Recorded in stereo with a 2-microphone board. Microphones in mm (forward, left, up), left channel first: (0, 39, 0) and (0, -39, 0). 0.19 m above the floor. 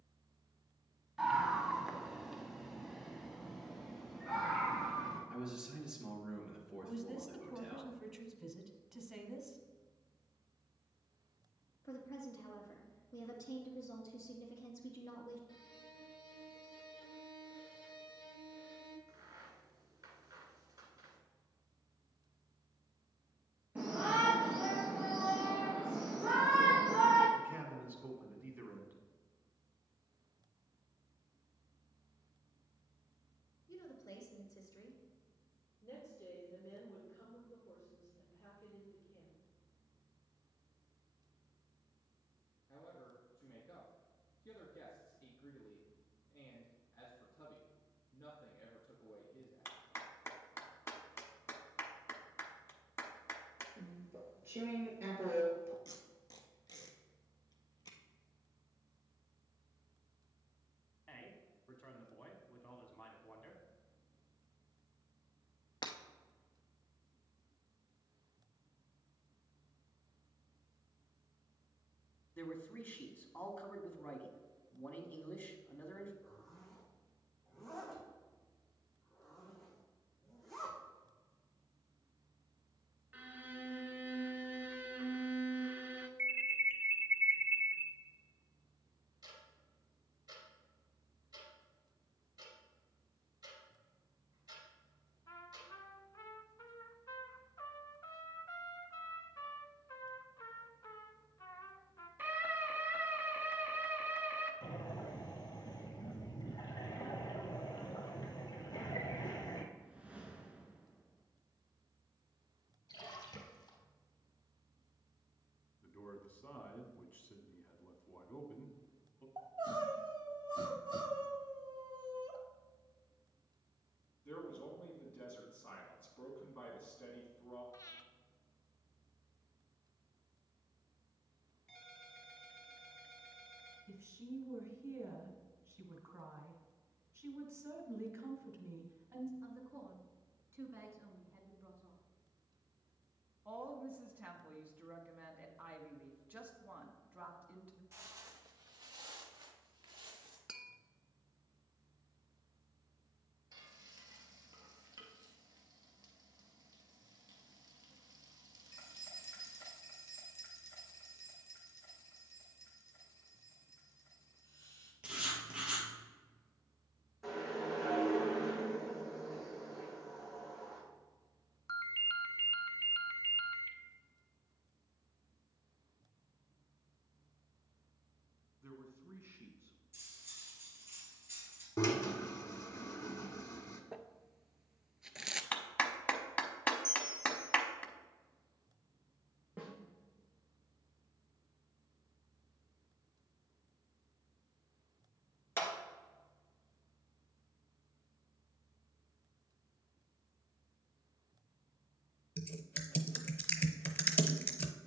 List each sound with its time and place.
1.2 s a scream: 10° right (ahead or behind), 1.3 m; by 5.2 s centre (ahead or behind), 1.9 m
5.3 s a man speaking: 10° right (ahead or behind), 3.5 m
6.8 s a woman speaking: 5° right (ahead or behind), 1.3 m
11.8 s a woman speaking: 45° left (ahead or behind), 2.5 m
15.5 s a violin: 75° left (ahead or behind), 1.0 m
19.1 s a crack: 60° right (ahead or behind), 2 m
23.8 s a shout: 25° right (ahead or behind), 3.5 m
27.4 s a man speaking: 30° right (ahead or behind), 1.6 m
33.7 s a woman speaking: 55° left (ahead or behind), 2.5 m
35.8 s a woman speaking: 40° left (ahead or behind), 3.5 m
42.7 s a man speaking: 40° left (ahead or behind), 2 m
49.6 s a clap: 35° left (ahead or behind), 1.0 m
53.8 s chewing: 35° right (ahead or behind), 1.2 m
55.9 s tape being pulled: 55° left (ahead or behind), 1.2 m
61.1 s a man speaking: 20° left (ahead or behind), 1.1 m
65.8 s breaking glass: 70° left (ahead or behind), 0.7 m
72.4 s a man speaking: 25° left (ahead or behind), 1.3 m
76.2 s a zipper: 5° left (ahead or behind), 3 m
83.1 s a violin: 25° right (ahead or behind), 0.7 m
86.2 s an alarm: 30° right (ahead or behind), 0.9 m
89.2 s ticking: 65° right (ahead or behind), 3 m
95.3 s a trumpet: 50° left (ahead or behind), 0.7 m
102.2 s a scream: 30° right (ahead or behind), 1.2 m
104.6 s breathing: 65° left (ahead or behind), 1.5 m
109.7 s a whoosh: 20° right (ahead or behind), 1.3 m
112.9 s a splash: 70° left (ahead or behind), 2.5 m
115.8 s a man speaking: 25° left (ahead or behind), 1.1 m
119.4 s crying: 75° right (ahead or behind), 1.1 m
124.2 s a man speaking: 25° left (ahead or behind), 2.0 m
127.7 s breathing: 45° left (ahead or behind), 0.5 m
131.7 s a ringtone: 10° left (ahead or behind), 2.5 m
133.9 s a woman speaking: 40° right (ahead or behind), 1.7 m
139.4 s a woman speaking: 40° right (ahead or behind), 1.7 m
143.4 s a woman speaking: 25° right (ahead or behind), 1.3 m
147.9 s footsteps: 35° right (ahead or behind), 1.2 m; by 150.4 s 80° right, 2 m
150.5 s tapping: 10° right (ahead or behind), 0.7 m
153.5 s frying: 55° right (ahead or behind), 1.5 m
158.7 s keys jangling: 45° left (ahead or behind), 1.6 m
165.0 s writing: 15° right (ahead or behind), 2.5 m
167.2 s a whoosh: centre (ahead or behind), 3 m
171.7 s a ringtone: 50° left (ahead or behind), 0.6 m
178.6 s a man speaking: 35° right (ahead or behind), 1.9 m
179.9 s cutlery clinking: 35° right (ahead or behind), 1.9 m
181.8 s a drill: 45° left (ahead or behind), 1.0 m
183.9 s crumpling: 10° right (ahead or behind), 0.5 m
185.5 s a clap: 20° left (ahead or behind), 0.8 m
186.8 s a bell: 10° right (ahead or behind), 1.1 m
189.6 s a snare drum: 20° right (ahead or behind), 2.5 m
195.6 s a clap: 30° left (ahead or behind), 2 m
202.4 s typing on a keyboard: 25° left (ahead or behind), 0.7 m